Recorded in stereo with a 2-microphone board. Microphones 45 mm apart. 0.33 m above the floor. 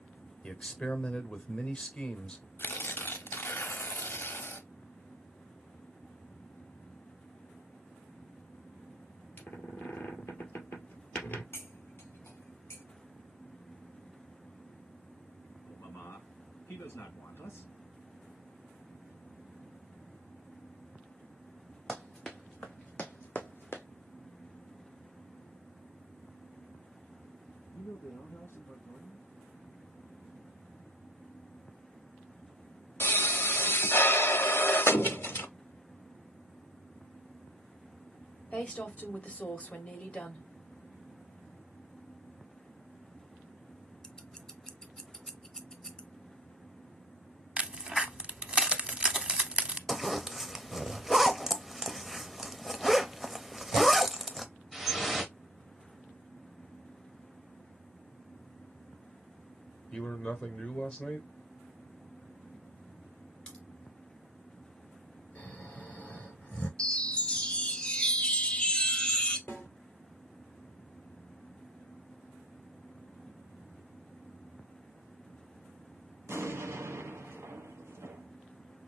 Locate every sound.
0.4 s a man speaking: 20° left (ahead or behind), 0.9 m
2.6 s tearing paper: 50° left (ahead or behind), 0.8 m
9.4 s a squeak: 45° left (ahead or behind), 2.0 m
11.5 s cutlery clinking: 55° left (ahead or behind), 1.9 m
15.7 s a man speaking: 55° left (ahead or behind), 3.5 m
21.9 s running footsteps: 5° left (ahead or behind), 1.9 m; by 23.8 s 60° left (ahead or behind), 1.1 m
27.7 s a man speaking: 60° left (ahead or behind), 3.5 m
33.0 s a pop: 55° left (ahead or behind), 0.6 m
38.5 s a woman speaking: 25° left (ahead or behind), 1.3 m
44.0 s scissors: 10° left (ahead or behind), 0.8 m
47.6 s a crack: 25° right (ahead or behind), 0.5 m
49.9 s a zipper: 5° right (ahead or behind), 0.7 m
54.7 s dripping: 5° right (ahead or behind), 1.0 m
59.9 s a man speaking: 25° left (ahead or behind), 1.1 m
63.5 s a crack: 20° left (ahead or behind), 2.5 m
65.3 s snoring: 35° left (ahead or behind), 4 m
66.8 s a chime: 20° left (ahead or behind), 0.7 m
69.5 s a snare drum: 40° left (ahead or behind), 3.5 m
76.3 s an explosion: 70° right (ahead or behind), 0.8 m